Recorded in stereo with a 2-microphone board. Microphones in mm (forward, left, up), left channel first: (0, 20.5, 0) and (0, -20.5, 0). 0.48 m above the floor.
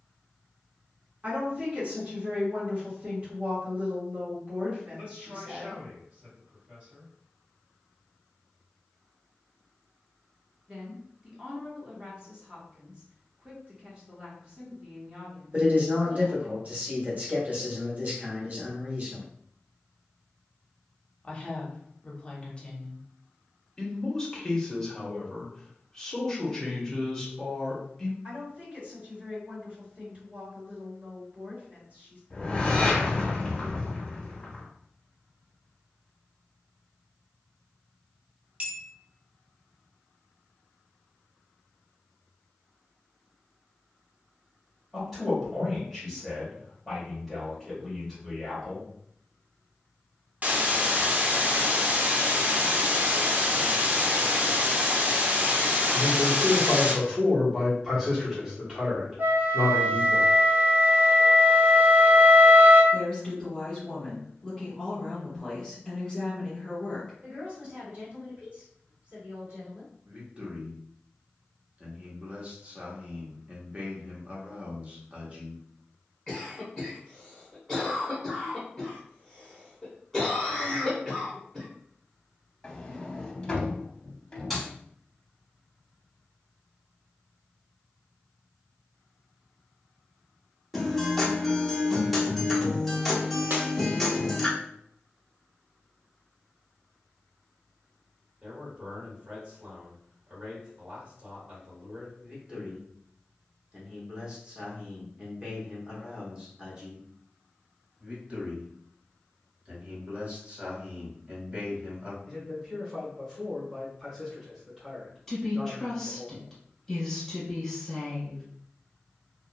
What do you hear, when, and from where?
1.2 s a woman speaking: 35° right (ahead or behind), 1.2 m
4.9 s a man speaking: 30° right (ahead or behind), 2.0 m
10.7 s a woman speaking: 25° right (ahead or behind), 1.0 m
15.5 s a man speaking: 40° right (ahead or behind), 1.1 m
21.2 s a woman speaking: 25° left (ahead or behind), 0.8 m
23.8 s a man speaking: 10° left (ahead or behind), 0.8 m
28.2 s a woman speaking: 45° right (ahead or behind), 2.0 m
32.3 s a whoosh: 20° left (ahead or behind), 1.3 m
38.6 s a clink: 30° right (ahead or behind), 0.7 m
44.9 s a man speaking: centre (ahead or behind), 1.4 m
50.4 s a hiss: 40° right (ahead or behind), 0.5 m
55.9 s a man speaking: 15° right (ahead or behind), 1.1 m
59.2 s a flute: 45° right (ahead or behind), 0.6 m
62.9 s a woman speaking: 15° left (ahead or behind), 1.2 m
67.2 s a woman speaking: 45° right (ahead or behind), 1.8 m
70.0 s a man speaking: 30° right (ahead or behind), 0.9 m
76.3 s a cough: centre (ahead or behind), 1.2 m
82.6 s a sliding door: 25° left (ahead or behind), 0.6 m
84.5 s a clap: centre (ahead or behind), 1.6 m
90.7 s a guitar: centre (ahead or behind), 0.7 m
93.5 s breaking glass: 55° right (ahead or behind), 0.7 m
98.4 s a man speaking: 30° right (ahead or behind), 1.9 m
102.2 s a man speaking: 25° right (ahead or behind), 0.9 m
108.0 s a man speaking: 30° right (ahead or behind), 1.3 m
112.3 s a man speaking: 10° right (ahead or behind), 1.1 m
115.3 s a woman speaking: 5° left (ahead or behind), 1.9 m